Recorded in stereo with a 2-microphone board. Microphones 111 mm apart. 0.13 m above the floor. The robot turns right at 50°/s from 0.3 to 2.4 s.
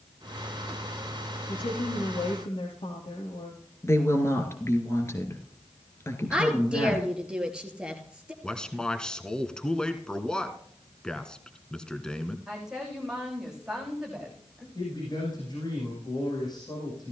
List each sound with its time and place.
1.5 s a woman speaking: 60° left, 3 m; by 3.6 s 105° left, 3 m
3.8 s a woman speaking: 25° left (ahead or behind), 2.0 m
6.3 s a woman speaking: 10° right (ahead or behind), 2.5 m
8.4 s a man speaking: 5° left (ahead or behind), 1.3 m
12.5 s a woman speaking: 5° right (ahead or behind), 8 m
14.8 s a man speaking: 40° left (ahead or behind), 6.5 m